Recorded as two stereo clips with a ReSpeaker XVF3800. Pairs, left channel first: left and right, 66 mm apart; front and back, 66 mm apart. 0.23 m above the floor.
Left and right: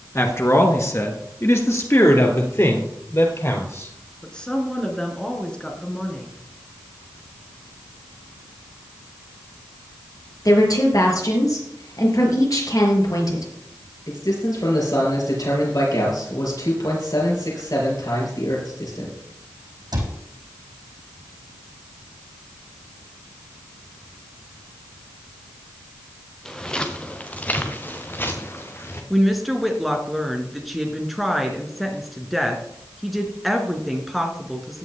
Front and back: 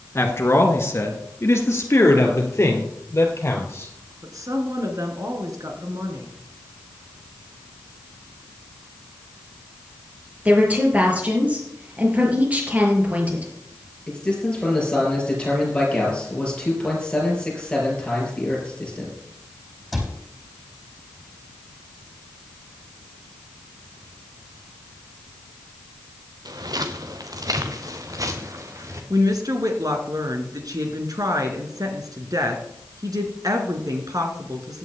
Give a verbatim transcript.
After all, he said, it is the spirit of the thing that counts. But some one of them always got the money. There were two bastions, and from each cannon pointed. Its distance from the sun, as determined by Gauss, was two point seven six seven times the Earth's distance. When Mister Whitlock learned that she had been tried and sentenced to death, he did everything possible to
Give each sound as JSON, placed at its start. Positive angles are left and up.
{"t": 0.1, "sound": "a man speaking", "azimuth_deg": 45, "distance_m": 2.5}
{"t": 4.2, "sound": "a woman speaking", "azimuth_deg": 165, "distance_m": 3.5}
{"t": 10.4, "sound": "a woman speaking", "azimuth_deg": 115, "distance_m": 5.5}
{"t": 14.1, "sound": "a man speaking", "azimuth_deg": 70, "distance_m": 6.0}
{"t": 19.9, "sound": "a cupboard door", "azimuth_deg": -90, "distance_m": 4.0}
{"t": 26.4, "sound": "footsteps", "azimuth_deg": 170, "distance_m": 1.9}
{"t": 29.1, "sound": "a woman speaking", "azimuth_deg": 180, "distance_m": 2.5}